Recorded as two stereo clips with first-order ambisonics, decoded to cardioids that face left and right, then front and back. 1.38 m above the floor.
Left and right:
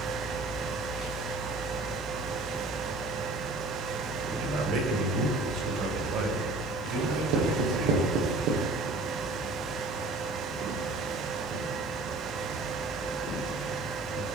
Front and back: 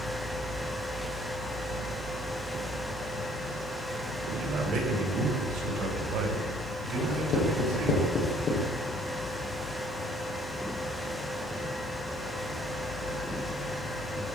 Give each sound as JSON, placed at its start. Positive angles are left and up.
{"t": 4.3, "sound": "a man speaking", "azimuth_deg": -125, "distance_m": 6.5}
{"t": 7.0, "sound": "writing", "azimuth_deg": -65, "distance_m": 10.0}